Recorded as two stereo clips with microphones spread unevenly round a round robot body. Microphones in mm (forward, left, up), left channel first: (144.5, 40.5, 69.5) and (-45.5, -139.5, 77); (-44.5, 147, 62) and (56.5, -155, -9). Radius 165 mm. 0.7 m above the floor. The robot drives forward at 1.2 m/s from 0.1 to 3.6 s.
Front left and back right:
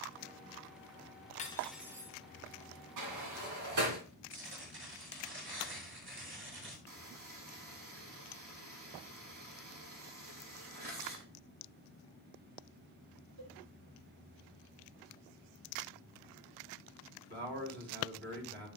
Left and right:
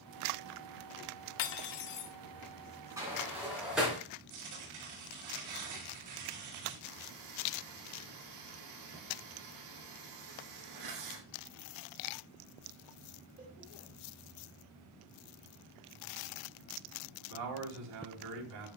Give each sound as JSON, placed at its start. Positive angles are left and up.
{"t": 1.4, "sound": "cutlery clinking", "azimuth_deg": 110, "distance_m": 0.7}
{"t": 3.0, "sound": "a sliding door", "azimuth_deg": -155, "distance_m": 2.5}
{"t": 4.3, "sound": "tearing paper", "azimuth_deg": -95, "distance_m": 5.5}
{"t": 6.9, "sound": "a buzzer", "azimuth_deg": -105, "distance_m": 5.0}
{"t": 13.4, "sound": "a cowbell", "azimuth_deg": -130, "distance_m": 3.5}
{"t": 17.3, "sound": "a man speaking", "azimuth_deg": -90, "distance_m": 3.5}